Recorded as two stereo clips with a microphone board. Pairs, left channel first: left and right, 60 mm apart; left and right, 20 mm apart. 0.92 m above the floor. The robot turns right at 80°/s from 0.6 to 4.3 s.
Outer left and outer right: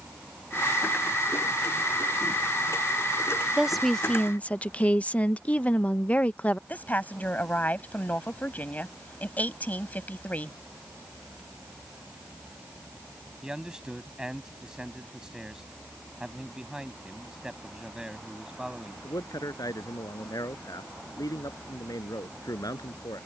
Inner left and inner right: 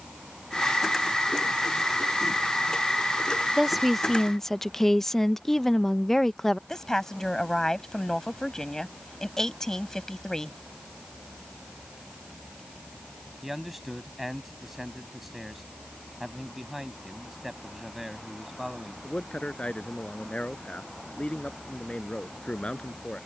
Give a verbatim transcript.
This we see in such a case, and even among very clever. This passenger arrived from Norfolk, Virginia in eighteen fifty-three. He understood and descended the stairs, having behind him the step of Javert, who was following. The woodcutter guided him along a narrow path leading up from the main road through mountain forest.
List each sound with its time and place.
3.6 s a woman speaking: 15° right; by 6.6 s 45° left
6.7 s a woman speaking: 25° left (ahead or behind)
13.4 s a man speaking: 10° right (ahead or behind)
19.0 s a man speaking: 85° left